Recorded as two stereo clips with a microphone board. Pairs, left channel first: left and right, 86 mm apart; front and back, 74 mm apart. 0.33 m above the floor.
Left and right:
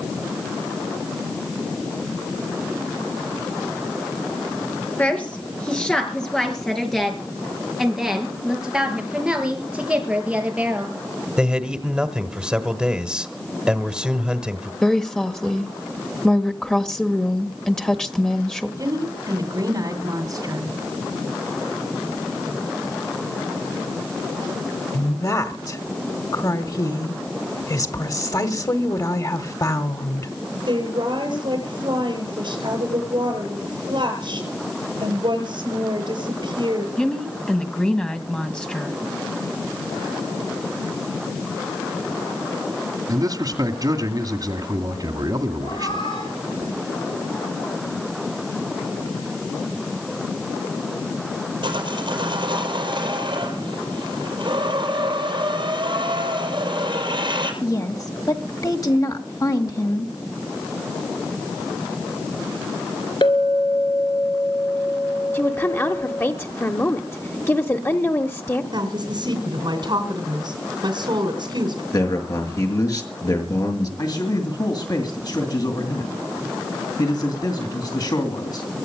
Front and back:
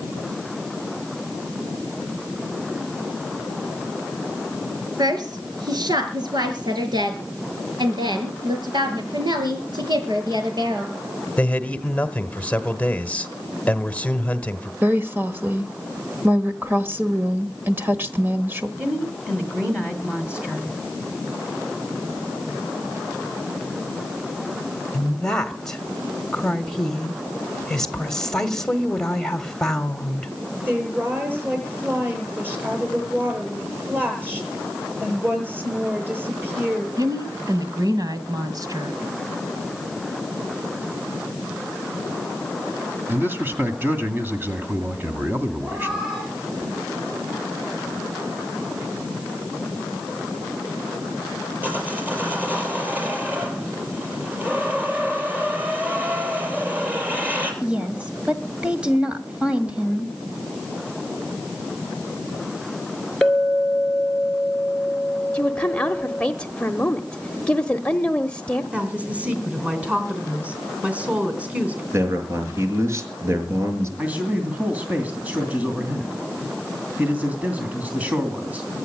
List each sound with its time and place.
5.0 s a woman speaking: 160° left, 4.5 m; by 11.0 s 165° right, 6 m
11.4 s a man speaking: 30° right, 1.3 m
14.8 s a woman speaking: 165° left, 1.4 m
18.8 s a woman speaking: 105° right, 2.5 m
24.9 s a woman speaking: 80° left, 1.7 m
30.7 s a woman speaking: 115° right, 8 m
37.0 s a woman speaking: 165° left, 2 m
43.1 s a man speaking: 120° right, 2 m
45.6 s a cat meowing: 95° left, 9 m
51.6 s sawing: 110° right, 4.5 m
57.6 s a woman speaking: 110° left, 1.7 m
63.2 s a clink: 90° left, 4 m
65.3 s a woman speaking: 65° left, 1.0 m
68.7 s a woman speaking: 105° right, 3 m
71.9 s a man speaking: 130° left, 5 m
74.0 s a man speaking: 115° left, 3 m